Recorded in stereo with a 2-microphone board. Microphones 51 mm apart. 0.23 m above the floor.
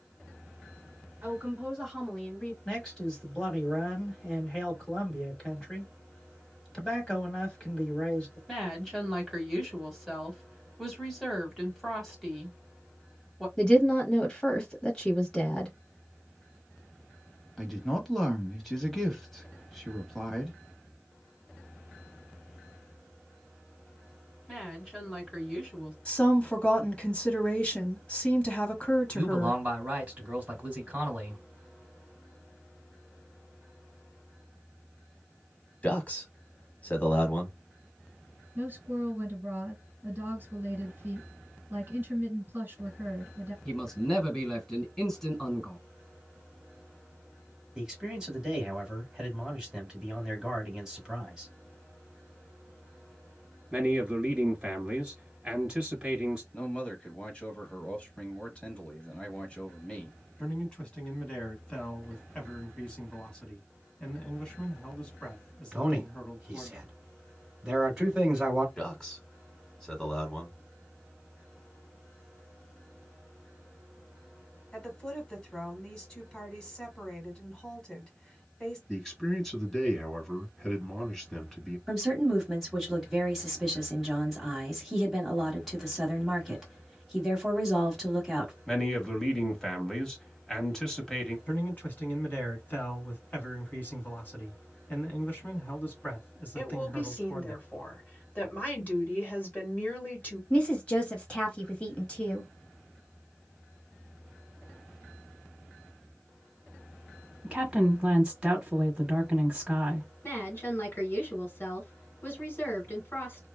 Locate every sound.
1.2 s a woman speaking: 30° right (ahead or behind), 1.3 m; by 2.5 s 30° left (ahead or behind), 1.2 m
2.6 s a man speaking: 15° left (ahead or behind), 1.6 m
8.5 s a woman speaking: 5° left (ahead or behind), 1.5 m
13.6 s a woman speaking: 15° left (ahead or behind), 1.0 m
17.6 s a woman speaking: 5° left (ahead or behind), 1.0 m
24.5 s a woman speaking: 5° left (ahead or behind), 1.3 m
26.1 s a woman speaking: 25° left (ahead or behind), 1.0 m
29.1 s a man speaking: 30° right (ahead or behind), 1.6 m
35.8 s a man speaking: 30° left (ahead or behind), 1.3 m
38.5 s a woman speaking: 35° right (ahead or behind), 1.9 m
43.6 s a man speaking: 10° left (ahead or behind), 1.7 m
47.8 s a man speaking: 10° right (ahead or behind), 1.5 m
53.7 s a man speaking: 15° right (ahead or behind), 1.1 m
56.5 s a man speaking: 20° left (ahead or behind), 1.0 m
60.4 s a man speaking: 20° left (ahead or behind), 1.5 m
65.7 s a man speaking: 10° right (ahead or behind), 1.5 m
68.8 s a man speaking: 5° left (ahead or behind), 1.2 m
74.7 s a woman speaking: 20° left (ahead or behind), 1.3 m
78.9 s a man speaking: 5° left (ahead or behind), 1.8 m
81.9 s a woman speaking: centre (ahead or behind), 1.3 m
88.7 s a man speaking: 10° left (ahead or behind), 1.0 m
91.5 s a man speaking: 35° left (ahead or behind), 1.7 m
96.5 s a woman speaking: 30° left (ahead or behind), 1.8 m
100.5 s a woman speaking: 25° left (ahead or behind), 1.0 m
107.4 s a woman speaking: 20° right (ahead or behind), 1.0 m
110.2 s a woman speaking: 40° left (ahead or behind), 1.8 m